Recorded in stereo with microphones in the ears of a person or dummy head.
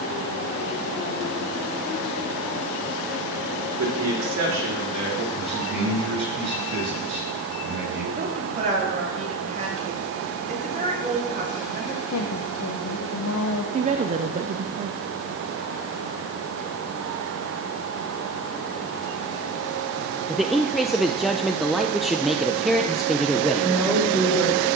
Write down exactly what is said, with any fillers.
With the exception of therefore which is a dangerous piece of business. Put out a rocky pancake. It's a very old custom. Never came to well, he read a little bit, didn't he? With the increase of his judgment, the light which should make it apparent has faded away.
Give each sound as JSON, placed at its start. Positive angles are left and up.
{"t": 3.8, "sound": "a man speaking", "side_deg": -85, "distance_m": 4.5}
{"t": 5.3, "sound": "a man speaking", "side_deg": -80, "distance_m": 7.0}
{"t": 8.2, "sound": "a woman speaking", "side_deg": -45, "distance_m": 4.0}
{"t": 12.1, "sound": "a woman speaking", "side_deg": 85, "distance_m": 0.9}
{"t": 13.7, "sound": "a woman speaking", "side_deg": -30, "distance_m": 0.6}
{"t": 20.3, "sound": "a man speaking", "side_deg": -5, "distance_m": 0.6}
{"t": 23.5, "sound": "a woman speaking", "side_deg": 5, "distance_m": 4.0}